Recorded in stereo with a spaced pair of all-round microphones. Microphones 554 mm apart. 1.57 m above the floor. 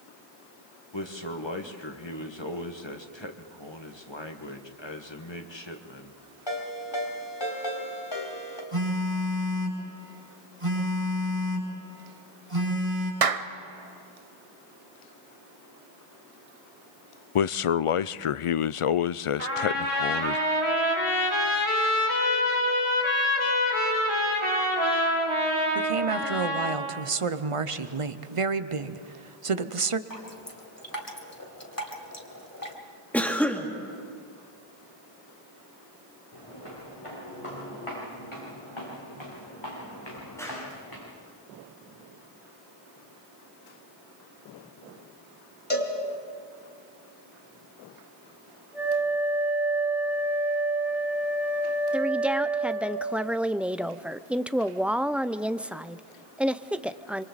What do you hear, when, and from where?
0.9 s a man speaking: 50° left (ahead or behind), 1.8 m
6.5 s a ringtone: 55° left (ahead or behind), 3.5 m
8.7 s a phone buzzing: 70° right (ahead or behind), 6.5 m
13.2 s a clap: 80° right, 0.8 m
17.4 s a man speaking: 70° left (ahead or behind), 0.5 m
19.4 s a trumpet: 60° right (ahead or behind), 5 m
25.8 s a woman speaking: 65° right (ahead or behind), 0.9 m
30.1 s dripping: 35° left (ahead or behind), 2.5 m
33.1 s a cough: 5° left (ahead or behind), 2 m
36.3 s footsteps: 70° left (ahead or behind), 8.5 m; by 41.1 s 35° left (ahead or behind), 6 m
40.1 s a crack: 5° left (ahead or behind), 9.5 m
45.7 s a cowbell: 65° left (ahead or behind), 3 m
48.7 s a flute: 5° right (ahead or behind), 7 m
51.9 s a woman speaking: centre (ahead or behind), 0.5 m